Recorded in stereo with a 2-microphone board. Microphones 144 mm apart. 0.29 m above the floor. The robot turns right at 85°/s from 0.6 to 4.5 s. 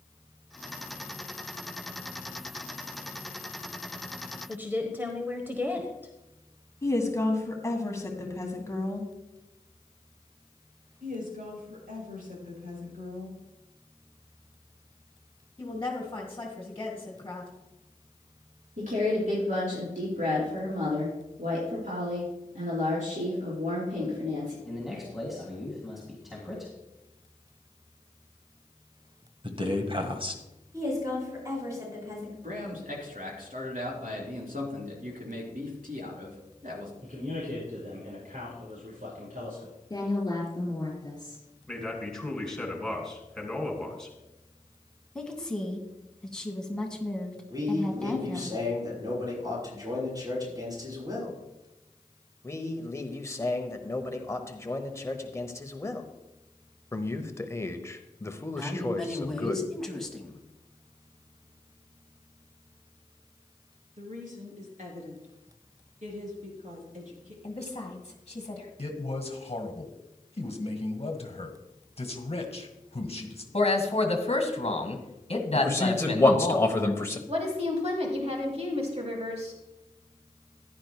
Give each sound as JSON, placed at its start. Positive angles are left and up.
{"t": 4.5, "sound": "a woman speaking", "side_deg": -15, "distance_m": 1.1}
{"t": 6.8, "sound": "a woman speaking", "side_deg": 20, "distance_m": 1.7}
{"t": 11.0, "sound": "a woman speaking", "side_deg": -80, "distance_m": 7.0}
{"t": 15.6, "sound": "a woman speaking", "side_deg": 20, "distance_m": 1.9}
{"t": 18.8, "sound": "a woman speaking", "side_deg": -70, "distance_m": 3.5}
{"t": 24.6, "sound": "a man speaking", "side_deg": 0, "distance_m": 2.5}
{"t": 29.4, "sound": "a man speaking", "side_deg": -40, "distance_m": 1.4}
{"t": 30.7, "sound": "a woman speaking", "side_deg": -20, "distance_m": 5.5}
{"t": 32.4, "sound": "a man speaking", "side_deg": -70, "distance_m": 4.0}
{"t": 37.0, "sound": "a man speaking", "side_deg": -70, "distance_m": 5.0}
{"t": 39.9, "sound": "a woman speaking", "side_deg": 25, "distance_m": 5.0}
{"t": 41.7, "sound": "a man speaking", "side_deg": 5, "distance_m": 2.5}
{"t": 45.1, "sound": "a woman speaking", "side_deg": 5, "distance_m": 2.0}
{"t": 47.5, "sound": "a man speaking", "side_deg": -25, "distance_m": 6.0}
{"t": 52.4, "sound": "a man speaking", "side_deg": 20, "distance_m": 0.9}
{"t": 56.9, "sound": "a man speaking", "side_deg": 20, "distance_m": 0.9}
{"t": 58.6, "sound": "a man speaking", "side_deg": 5, "distance_m": 2.0}
{"t": 64.0, "sound": "a woman speaking", "side_deg": -60, "distance_m": 3.5}
{"t": 67.4, "sound": "a woman speaking", "side_deg": 40, "distance_m": 1.7}
{"t": 68.8, "sound": "a man speaking", "side_deg": 45, "distance_m": 1.6}
{"t": 73.5, "sound": "a man speaking", "side_deg": 45, "distance_m": 1.8}
{"t": 75.5, "sound": "a man speaking", "side_deg": 20, "distance_m": 1.1}
{"t": 77.3, "sound": "a woman speaking", "side_deg": -45, "distance_m": 2.0}